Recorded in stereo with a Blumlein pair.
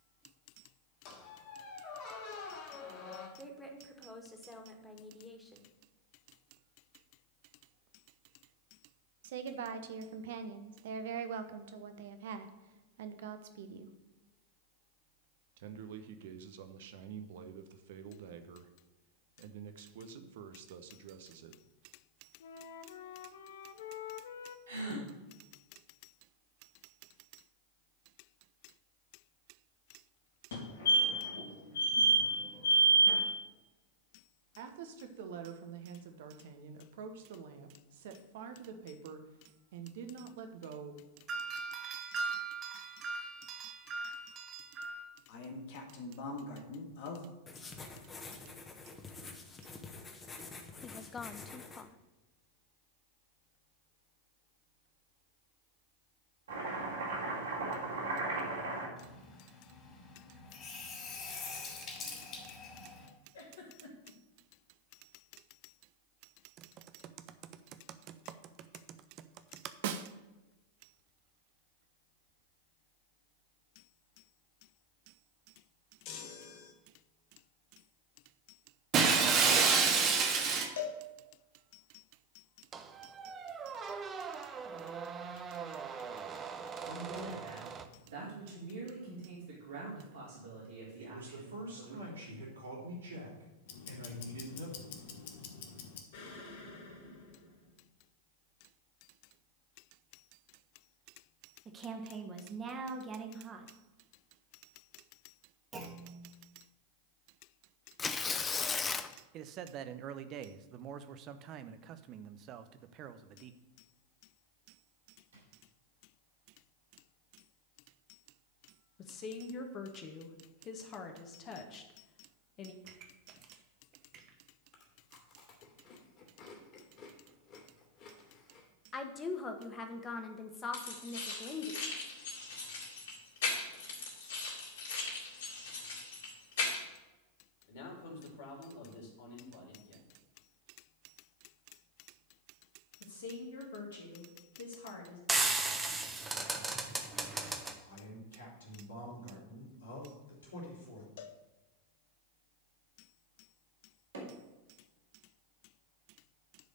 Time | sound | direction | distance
1.1 | a squeak | 40° left | 2.5 m
3.4 | a woman speaking | 5° left | 2.0 m
9.2 | a woman speaking | 55° right | 0.9 m
15.6 | a man speaking | 55° right | 0.9 m
22.4 | a flute | 60° left | 0.7 m
24.7 | a gasp | 65° right | 5 m
30.5 | a fire alarm | 65° left | 3 m
34.6 | a woman speaking | 55° right | 1.1 m
41.3 | a doorbell | 30° right | 1.3 m
45.3 | a man speaking | 50° left | 2.5 m
47.5 | writing | 20° left | 1.3 m
50.8 | a woman speaking | 20° left | 0.6 m
56.5 | chopping | 65° right | 3.5 m
59.0 | a running tap | 30° left | 2.5 m
63.3 | a giggle | 65° left | 2.5 m
66.6 | typing on a keyboard | 35° right | 0.6 m
69.8 | a snare drum | 50° right | 0.7 m
76.0 | a chime | 45° left | 1.3 m
78.9 | breaking glass | 30° right | 1.4 m
80.8 | a cowbell | 65° left | 1.1 m
82.7 | a squeak | 25° right | 0.7 m
86.9 | a man speaking | 65° right | 3 m
91.0 | a man speaking | 70° right | 4 m
93.7 | ticking | 55° left | 1.2 m
96.1 | an explosion | 55° left | 3.5 m
101.7 | a woman speaking | 25° right | 1.5 m
105.7 | a clunk | 20° right | 1.7 m
108.0 | tearing paper | 15° left | 0.6 m
109.3 | a man speaking | 35° right | 0.7 m
115.3 | a drawer | 70° right | 4 m
119.0 | a woman speaking | 30° left | 1.3 m
122.8 | a pop | 40° right | 1.2 m
124.7 | chewing | 35° left | 2.5 m
128.9 | a woman speaking | 20° left | 1.5 m
130.7 | keys jangling | 60° left | 3 m
137.7 | a man speaking | 55° left | 3 m
143.0 | a woman speaking | 65° left | 3 m
145.3 | frying | 10° right | 1.2 m
147.8 | a man speaking | 70° left | 3.5 m
151.2 | a cowbell | 60° left | 0.7 m
154.1 | hammering | 65° right | 3.5 m